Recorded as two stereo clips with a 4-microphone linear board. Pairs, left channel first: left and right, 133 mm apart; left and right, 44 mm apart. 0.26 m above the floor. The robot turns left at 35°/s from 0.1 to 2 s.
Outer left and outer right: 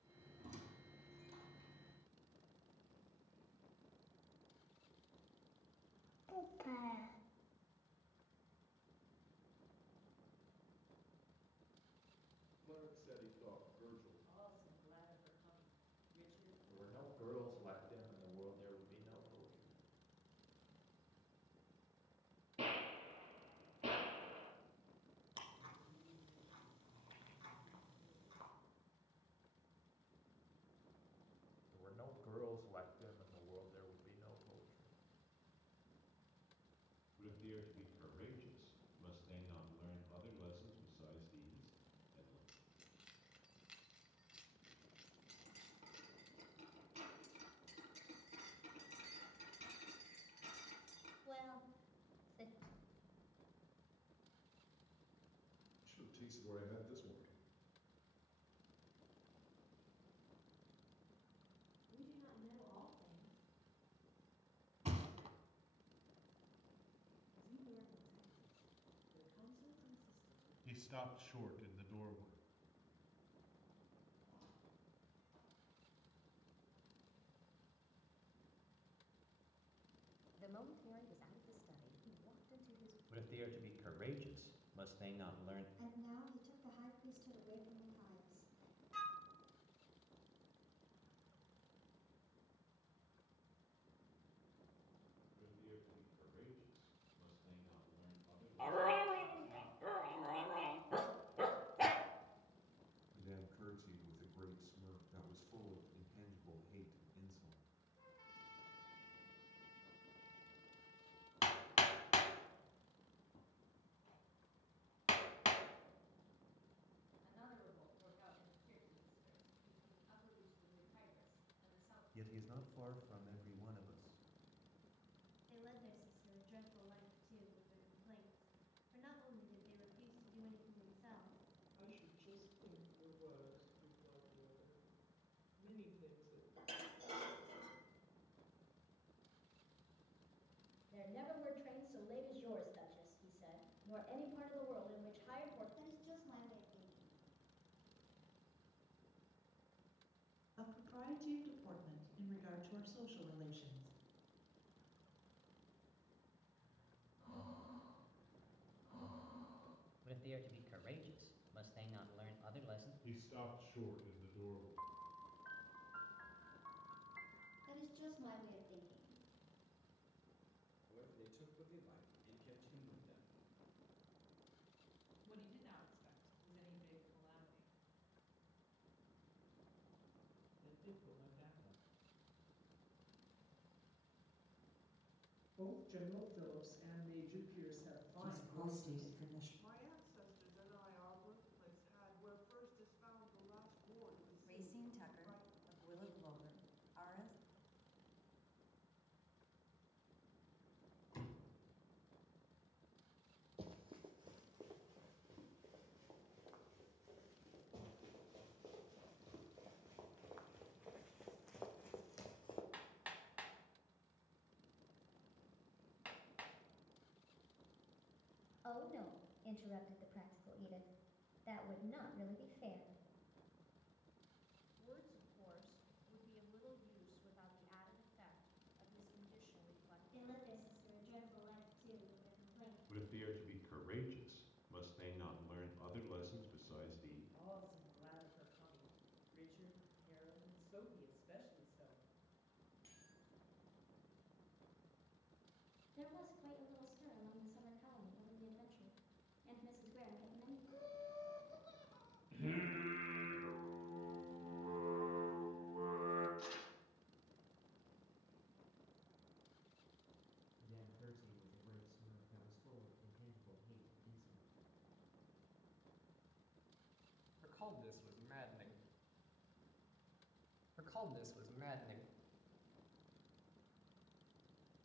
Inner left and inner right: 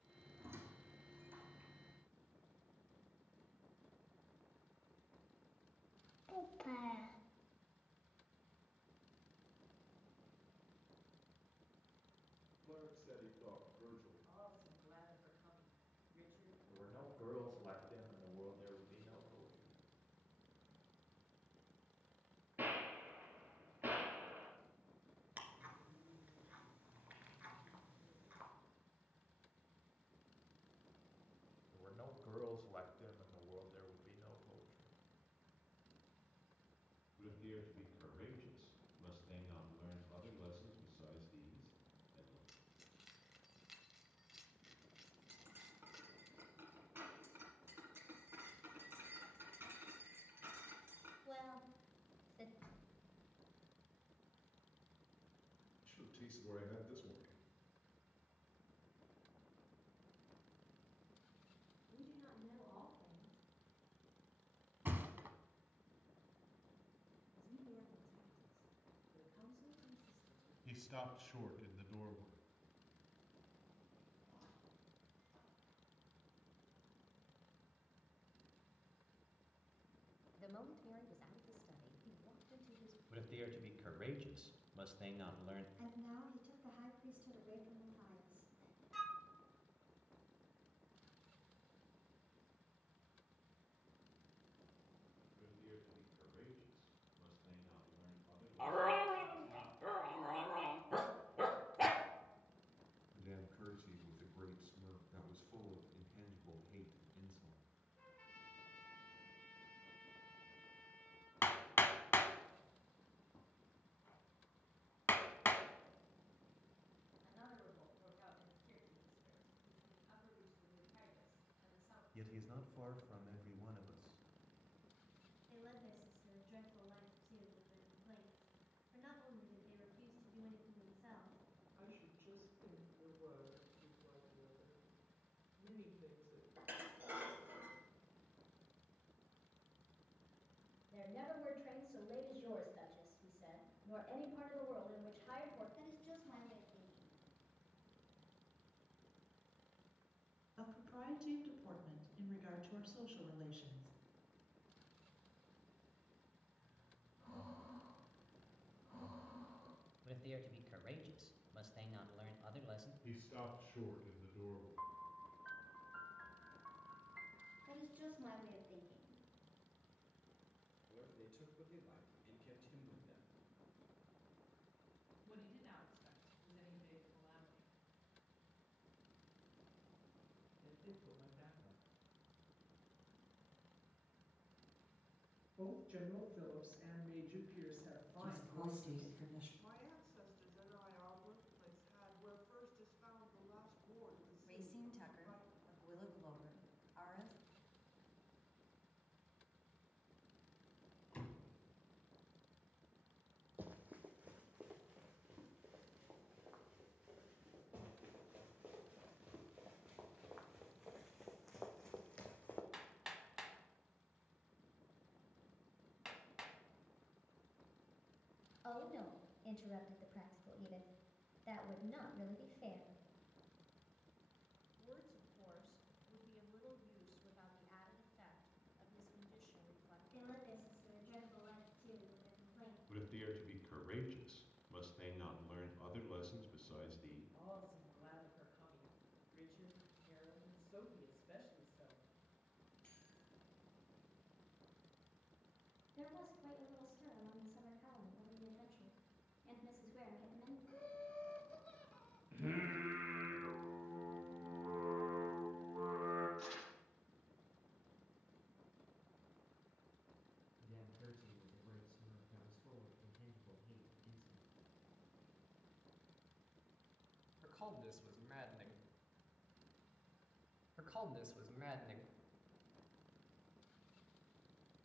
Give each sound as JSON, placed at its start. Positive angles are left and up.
{"t": 0.4, "sound": "a squeak", "side_deg": -80, "distance_m": 1.3}
{"t": 6.3, "sound": "a child speaking", "side_deg": 20, "distance_m": 0.7}
{"t": 12.6, "sound": "a man speaking", "side_deg": 5, "distance_m": 5.5}
{"t": 14.2, "sound": "a woman speaking", "side_deg": -55, "distance_m": 3.0}
{"t": 16.7, "sound": "a man speaking", "side_deg": 5, "distance_m": 4.5}
{"t": 22.6, "sound": "a gunshot", "side_deg": -50, "distance_m": 3.0}
{"t": 25.4, "sound": "ticking", "side_deg": -40, "distance_m": 1.5}
{"t": 31.7, "sound": "a man speaking", "side_deg": 20, "distance_m": 0.9}
{"t": 37.2, "sound": "a man speaking", "side_deg": 15, "distance_m": 2.5}
{"t": 42.5, "sound": "keys jangling", "side_deg": -10, "distance_m": 0.9}
{"t": 45.3, "sound": "cutlery clinking", "side_deg": -65, "distance_m": 1.6}
{"t": 51.2, "sound": "a woman speaking", "side_deg": -5, "distance_m": 1.4}
{"t": 52.6, "sound": "knocking", "side_deg": 35, "distance_m": 1.5}
{"t": 55.8, "sound": "a man speaking", "side_deg": 25, "distance_m": 3.0}
{"t": 61.9, "sound": "a woman speaking", "side_deg": 10, "distance_m": 4.5}
{"t": 64.8, "sound": "a thud", "side_deg": -55, "distance_m": 0.7}
{"t": 67.3, "sound": "a woman speaking", "side_deg": 10, "distance_m": 3.5}
{"t": 70.7, "sound": "a man speaking", "side_deg": -5, "distance_m": 1.3}
{"t": 74.2, "sound": "a squeak", "side_deg": 5, "distance_m": 4.0}
{"t": 80.3, "sound": "a woman speaking", "side_deg": 20, "distance_m": 0.9}
{"t": 83.1, "sound": "a man speaking", "side_deg": -20, "distance_m": 1.1}
{"t": 85.8, "sound": "a woman speaking", "side_deg": -35, "distance_m": 2.5}
{"t": 88.9, "sound": "a flute", "side_deg": 0, "distance_m": 0.9}
{"t": 95.3, "sound": "a man speaking", "side_deg": -15, "distance_m": 4.5}
{"t": 98.6, "sound": "a dog barking", "side_deg": 0, "distance_m": 1.4}
{"t": 103.1, "sound": "a man speaking", "side_deg": -30, "distance_m": 1.7}
{"t": 108.0, "sound": "a trumpet", "side_deg": 30, "distance_m": 1.4}
{"t": 111.4, "sound": "hammering", "side_deg": 60, "distance_m": 0.6}
{"t": 117.2, "sound": "a woman speaking", "side_deg": 15, "distance_m": 5.0}
{"t": 122.1, "sound": "a man speaking", "side_deg": -25, "distance_m": 0.9}
{"t": 125.5, "sound": "a woman speaking", "side_deg": -5, "distance_m": 1.7}
{"t": 131.8, "sound": "a woman speaking", "side_deg": -65, "distance_m": 3.0}
{"t": 136.6, "sound": "dishes clattering", "side_deg": -50, "distance_m": 3.0}
{"t": 140.9, "sound": "a woman speaking", "side_deg": 0, "distance_m": 4.5}
{"t": 145.8, "sound": "a woman speaking", "side_deg": 30, "distance_m": 4.5}
{"t": 150.6, "sound": "a woman speaking", "side_deg": -20, "distance_m": 3.5}
{"t": 156.5, "sound": "breathing", "side_deg": 10, "distance_m": 5.5}
{"t": 160.1, "sound": "a man speaking", "side_deg": -15, "distance_m": 0.9}
{"t": 163.0, "sound": "a man speaking", "side_deg": 35, "distance_m": 3.5}
{"t": 164.8, "sound": "a piano", "side_deg": -15, "distance_m": 1.0}
{"t": 167.7, "sound": "a woman speaking", "side_deg": -35, "distance_m": 4.0}
{"t": 170.9, "sound": "a man speaking", "side_deg": 20, "distance_m": 4.5}
{"t": 175.2, "sound": "a woman speaking", "side_deg": 5, "distance_m": 5.0}
{"t": 180.6, "sound": "a man speaking", "side_deg": -45, "distance_m": 3.5}
{"t": 185.6, "sound": "a woman speaking", "side_deg": -30, "distance_m": 4.5}
{"t": 188.2, "sound": "a woman speaking", "side_deg": -25, "distance_m": 5.5}
{"t": 189.6, "sound": "a woman speaking", "side_deg": 15, "distance_m": 2.5}
{"t": 194.4, "sound": "a woman speaking", "side_deg": 20, "distance_m": 1.5}
{"t": 201.1, "sound": "a door slam", "side_deg": 30, "distance_m": 1.6}
{"t": 203.6, "sound": "running footsteps", "side_deg": -50, "distance_m": 0.7}
{"t": 207.7, "sound": "running footsteps", "side_deg": -40, "distance_m": 3.0}
{"t": 212.7, "sound": "hammering", "side_deg": -10, "distance_m": 1.1}
{"t": 218.6, "sound": "a woman speaking", "side_deg": 15, "distance_m": 1.0}
{"t": 224.8, "sound": "a woman speaking", "side_deg": 10, "distance_m": 1.5}
{"t": 230.1, "sound": "a woman speaking", "side_deg": 45, "distance_m": 3.0}
{"t": 232.9, "sound": "a man speaking", "side_deg": 20, "distance_m": 1.7}
{"t": 237.3, "sound": "a woman speaking", "side_deg": 10, "distance_m": 4.5}
{"t": 242.8, "sound": "a bell", "side_deg": 25, "distance_m": 4.5}
{"t": 246.0, "sound": "a woman speaking", "side_deg": 0, "distance_m": 5.5}
{"t": 250.7, "sound": "laughter", "side_deg": 30, "distance_m": 1.5}
{"t": 252.3, "sound": "singing", "side_deg": -55, "distance_m": 2.0}
{"t": 256.4, "sound": "crumpling", "side_deg": 5, "distance_m": 5.5}
{"t": 260.6, "sound": "a man speaking", "side_deg": 25, "distance_m": 5.5}
{"t": 267.4, "sound": "a man speaking", "side_deg": -15, "distance_m": 1.3}
{"t": 270.8, "sound": "a man speaking", "side_deg": -30, "distance_m": 1.0}